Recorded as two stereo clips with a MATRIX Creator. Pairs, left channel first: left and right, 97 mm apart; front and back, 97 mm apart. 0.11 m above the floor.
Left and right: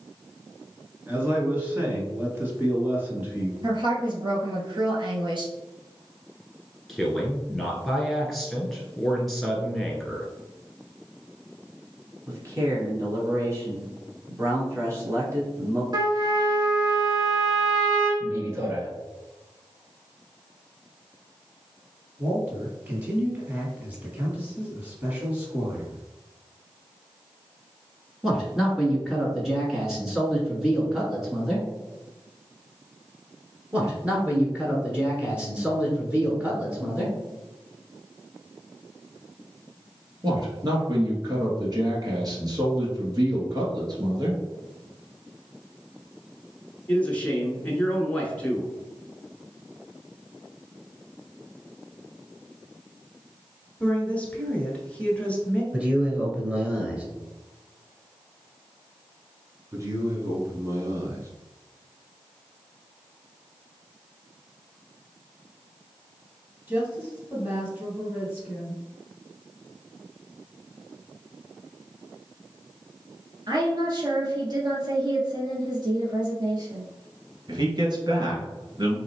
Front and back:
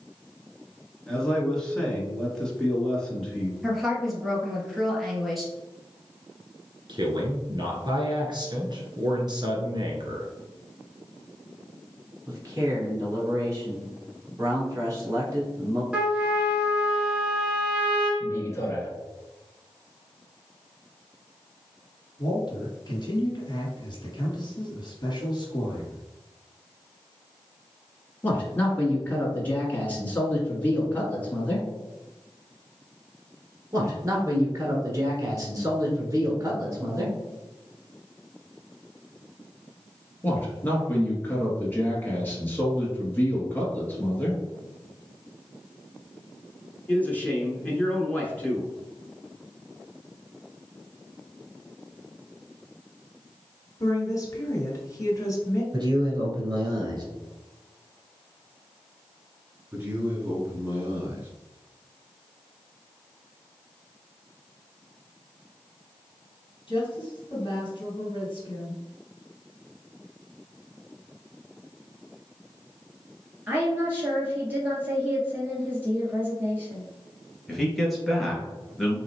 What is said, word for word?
As I was saying, let this be a lesson to you. Her heart was broken with cruel anguish. Killing not by accident or in sudden anger. With care and deliberation, Brown Thrush selected the most. Vivitora. Walter continued to act as the Countess's especial squire. What? Not when you cut up the jackass and sold it for veal cutlets, Mother? What? Not when you cut up the jackass and sold it for veal cutlets, Mother? What? Not when you cut up the jackass and sold it for veal cutlets, Mother? It is a shame, and your own wife, too. During this period, he addressed me. Would you have opened my eyes? Would you have opened my eyes? Justice is the master of a redskin. I am not sure if he did not say he had sinned in his deed of resignation. If he gets back, then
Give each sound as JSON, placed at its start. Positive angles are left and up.
{"t": 1.1, "sound": "a man speaking", "azimuth_deg": -70, "distance_m": 1.5}
{"t": 3.6, "sound": "a woman speaking", "azimuth_deg": -90, "distance_m": 1.7}
{"t": 6.9, "sound": "a man speaking", "azimuth_deg": 180, "distance_m": 1.7}
{"t": 12.3, "sound": "a man speaking", "azimuth_deg": -135, "distance_m": 2.0}
{"t": 15.9, "sound": "a trumpet", "azimuth_deg": -105, "distance_m": 1.5}
{"t": 18.2, "sound": "a man speaking", "azimuth_deg": -45, "distance_m": 1.4}
{"t": 22.2, "sound": "a man speaking", "azimuth_deg": -20, "distance_m": 2.0}
{"t": 28.2, "sound": "a man speaking", "azimuth_deg": -10, "distance_m": 1.3}
{"t": 33.7, "sound": "a man speaking", "azimuth_deg": -160, "distance_m": 1.3}
{"t": 40.2, "sound": "a man speaking", "azimuth_deg": -60, "distance_m": 1.8}
{"t": 46.9, "sound": "a man speaking", "azimuth_deg": 45, "distance_m": 1.3}
{"t": 53.8, "sound": "a woman speaking", "azimuth_deg": 25, "distance_m": 1.4}
{"t": 55.7, "sound": "a man speaking", "azimuth_deg": -160, "distance_m": 1.6}
{"t": 59.7, "sound": "a man speaking", "azimuth_deg": -120, "distance_m": 1.5}
{"t": 66.7, "sound": "a woman speaking", "azimuth_deg": -30, "distance_m": 2.5}
{"t": 73.5, "sound": "a woman speaking", "azimuth_deg": -115, "distance_m": 2.0}
{"t": 77.5, "sound": "a man speaking", "azimuth_deg": -90, "distance_m": 1.7}